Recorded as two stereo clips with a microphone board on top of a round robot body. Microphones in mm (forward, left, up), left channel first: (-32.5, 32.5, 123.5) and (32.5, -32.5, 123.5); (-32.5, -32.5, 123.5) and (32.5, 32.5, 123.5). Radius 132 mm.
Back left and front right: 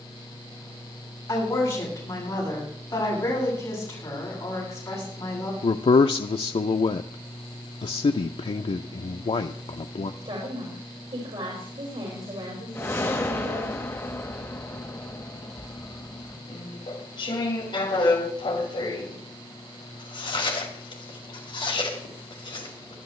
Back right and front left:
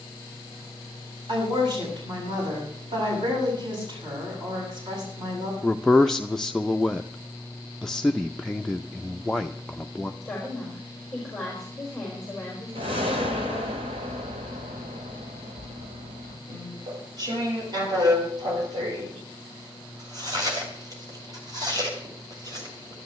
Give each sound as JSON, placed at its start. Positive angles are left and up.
{"t": 1.3, "sound": "a woman speaking", "azimuth_deg": 75, "distance_m": 7.0}
{"t": 5.6, "sound": "a man speaking", "azimuth_deg": 140, "distance_m": 0.6}
{"t": 10.2, "sound": "a woman speaking", "azimuth_deg": -45, "distance_m": 5.0}
{"t": 12.8, "sound": "a whoosh", "azimuth_deg": 65, "distance_m": 0.9}
{"t": 16.5, "sound": "chewing", "azimuth_deg": 95, "distance_m": 2.5}